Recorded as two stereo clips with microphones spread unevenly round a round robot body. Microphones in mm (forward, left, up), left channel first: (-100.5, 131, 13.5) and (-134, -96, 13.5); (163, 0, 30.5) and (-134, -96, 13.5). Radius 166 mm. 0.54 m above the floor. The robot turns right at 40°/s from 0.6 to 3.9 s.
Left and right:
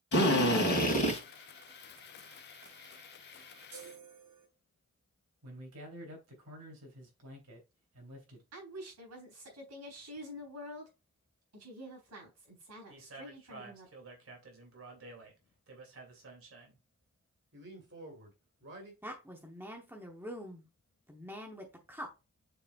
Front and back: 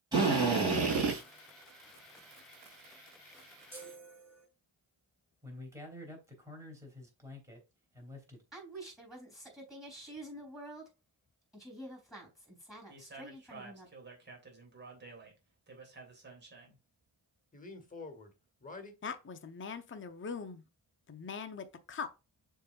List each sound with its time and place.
0.1 s a drill: 120° left, 3.5 m; by 1.2 s 145° left, 3.5 m
3.7 s a chime: 80° right, 3.5 m; by 4.5 s 70° right, 3.5 m
5.4 s a man speaking: 80° right, 3 m
8.5 s a woman speaking: 75° right, 4 m
12.9 s a man speaking: 110° right, 3 m
17.5 s a man speaking: 45° right, 1.8 m
19.0 s a woman speaking: 20° right, 0.7 m